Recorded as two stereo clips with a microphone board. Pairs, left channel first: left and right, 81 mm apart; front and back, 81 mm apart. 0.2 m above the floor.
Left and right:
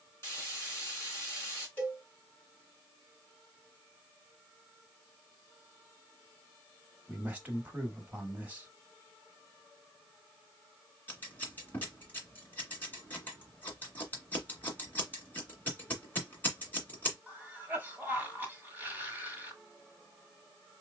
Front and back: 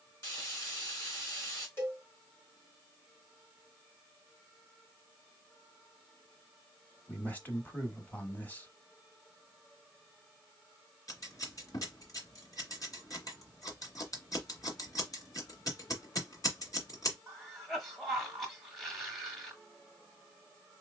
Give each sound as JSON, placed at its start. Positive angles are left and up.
{"t": 0.2, "sound": "frying", "azimuth_deg": 35, "distance_m": 2.5}
{"t": 1.8, "sound": "a cowbell", "azimuth_deg": 30, "distance_m": 1.7}
{"t": 7.1, "sound": "a man speaking", "azimuth_deg": -45, "distance_m": 1.1}
{"t": 11.1, "sound": "scissors", "azimuth_deg": 30, "distance_m": 1.8}
{"t": 17.3, "sound": "a cough", "azimuth_deg": -85, "distance_m": 1.4}